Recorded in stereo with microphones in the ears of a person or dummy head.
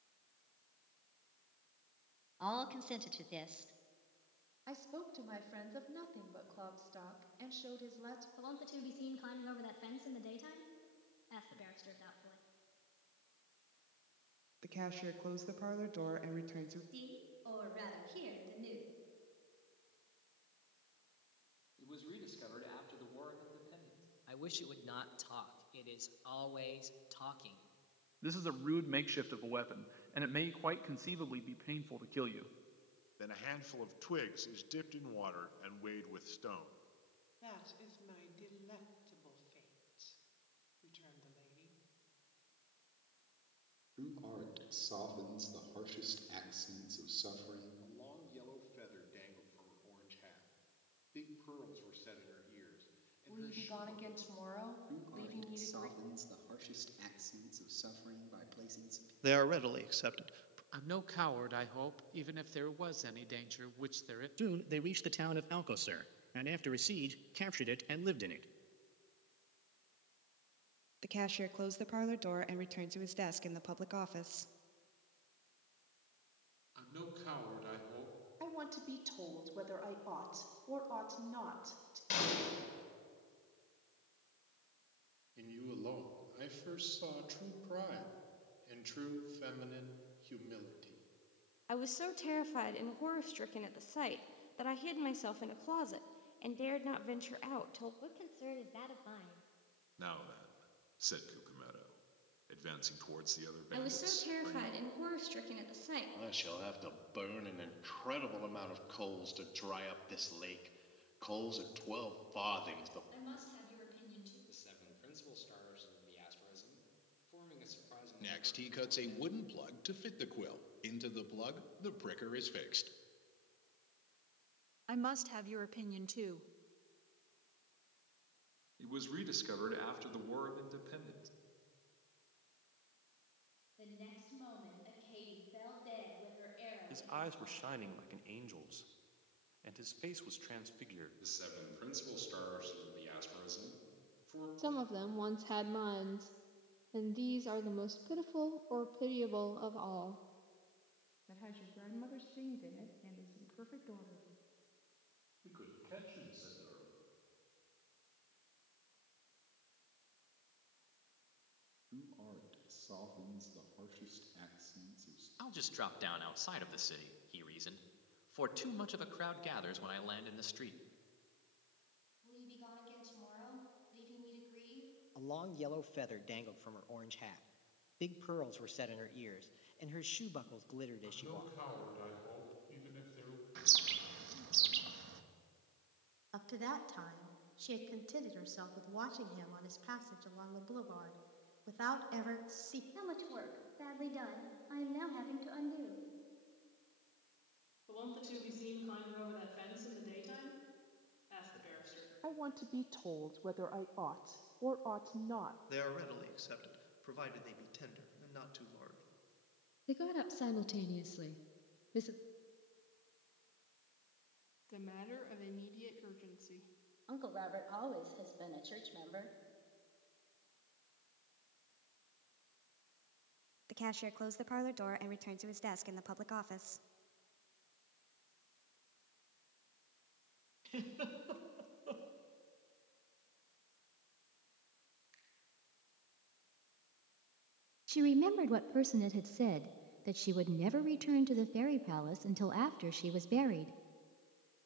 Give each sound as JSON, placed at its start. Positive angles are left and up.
{"t": 2.4, "sound": "a woman speaking", "side_deg": -5, "distance_m": 1.3}
{"t": 4.7, "sound": "a woman speaking", "side_deg": -20, "distance_m": 3.5}
{"t": 8.4, "sound": "a woman speaking", "side_deg": 70, "distance_m": 1.7}
{"t": 14.6, "sound": "a woman speaking", "side_deg": -55, "distance_m": 1.2}
{"t": 16.9, "sound": "a woman speaking", "side_deg": -70, "distance_m": 4.5}
{"t": 21.8, "sound": "a man speaking", "side_deg": 30, "distance_m": 4.0}
{"t": 24.3, "sound": "a man speaking", "side_deg": 80, "distance_m": 1.4}
{"t": 28.2, "sound": "a man speaking", "side_deg": -15, "distance_m": 0.6}
{"t": 33.2, "sound": "a man speaking", "side_deg": 75, "distance_m": 1.1}
{"t": 37.4, "sound": "a woman speaking", "side_deg": 30, "distance_m": 3.5}
{"t": 44.0, "sound": "a man speaking", "side_deg": -30, "distance_m": 3.5}
{"t": 47.8, "sound": "a man speaking", "side_deg": 10, "distance_m": 4.0}
{"t": 53.3, "sound": "a woman speaking", "side_deg": 10, "distance_m": 3.5}
{"t": 54.9, "sound": "a man speaking", "side_deg": -85, "distance_m": 3.0}
{"t": 59.2, "sound": "a man speaking", "side_deg": -50, "distance_m": 0.6}
{"t": 60.7, "sound": "a man speaking", "side_deg": -60, "distance_m": 0.7}
{"t": 64.4, "sound": "a man speaking", "side_deg": -50, "distance_m": 0.6}
{"t": 71.0, "sound": "a woman speaking", "side_deg": -45, "distance_m": 0.5}
{"t": 76.8, "sound": "a man speaking", "side_deg": -65, "distance_m": 4.0}
{"t": 78.4, "sound": "a woman speaking", "side_deg": -15, "distance_m": 4.0}
{"t": 82.1, "sound": "a gunshot", "side_deg": 40, "distance_m": 9.0}
{"t": 85.4, "sound": "a man speaking", "side_deg": -55, "distance_m": 3.0}
{"t": 91.7, "sound": "a woman speaking", "side_deg": 40, "distance_m": 0.9}
{"t": 98.0, "sound": "a woman speaking", "side_deg": 35, "distance_m": 1.0}
{"t": 100.0, "sound": "a man speaking", "side_deg": -90, "distance_m": 1.6}
{"t": 103.7, "sound": "a woman speaking", "side_deg": -55, "distance_m": 3.5}
{"t": 106.2, "sound": "a man speaking", "side_deg": -5, "distance_m": 2.0}
{"t": 113.1, "sound": "a woman speaking", "side_deg": 30, "distance_m": 8.5}
{"t": 114.5, "sound": "a man speaking", "side_deg": 35, "distance_m": 4.5}
{"t": 118.2, "sound": "a man speaking", "side_deg": 50, "distance_m": 1.4}
{"t": 124.9, "sound": "a woman speaking", "side_deg": -40, "distance_m": 0.6}
{"t": 128.8, "sound": "a man speaking", "side_deg": -85, "distance_m": 2.5}
{"t": 133.8, "sound": "a woman speaking", "side_deg": 30, "distance_m": 4.5}
{"t": 136.9, "sound": "a man speaking", "side_deg": -40, "distance_m": 1.2}
{"t": 141.2, "sound": "a man speaking", "side_deg": -85, "distance_m": 4.0}
{"t": 144.6, "sound": "a woman speaking", "side_deg": -20, "distance_m": 0.7}
{"t": 151.3, "sound": "a woman speaking", "side_deg": 5, "distance_m": 2.5}
{"t": 155.4, "sound": "a man speaking", "side_deg": -20, "distance_m": 3.5}
{"t": 161.9, "sound": "a man speaking", "side_deg": -30, "distance_m": 2.5}
{"t": 165.4, "sound": "a man speaking", "side_deg": 75, "distance_m": 1.5}
{"t": 172.2, "sound": "a woman speaking", "side_deg": 30, "distance_m": 9.5}
{"t": 175.2, "sound": "a man speaking", "side_deg": 35, "distance_m": 0.7}
{"t": 181.0, "sound": "a man speaking", "side_deg": 45, "distance_m": 7.0}
{"t": 183.6, "sound": "a bird", "side_deg": -65, "distance_m": 1.7}
{"t": 186.3, "sound": "a woman speaking", "side_deg": -70, "distance_m": 2.0}
{"t": 192.9, "sound": "a woman speaking", "side_deg": -20, "distance_m": 4.0}
{"t": 197.9, "sound": "a woman speaking", "side_deg": 45, "distance_m": 4.5}
{"t": 202.2, "sound": "a woman speaking", "side_deg": -20, "distance_m": 0.7}
{"t": 205.7, "sound": "a man speaking", "side_deg": 60, "distance_m": 2.5}
{"t": 209.9, "sound": "a woman speaking", "side_deg": 60, "distance_m": 1.0}
{"t": 214.7, "sound": "a woman speaking", "side_deg": 45, "distance_m": 1.5}
{"t": 217.1, "sound": "a woman speaking", "side_deg": -25, "distance_m": 2.5}
{"t": 223.7, "sound": "a woman speaking", "side_deg": -55, "distance_m": 0.5}
{"t": 230.7, "sound": "a giggle", "side_deg": -40, "distance_m": 1.8}
{"t": 235.1, "sound": "a finger snap", "side_deg": -75, "distance_m": 5.5}
{"t": 237.9, "sound": "a woman speaking", "side_deg": -50, "distance_m": 0.5}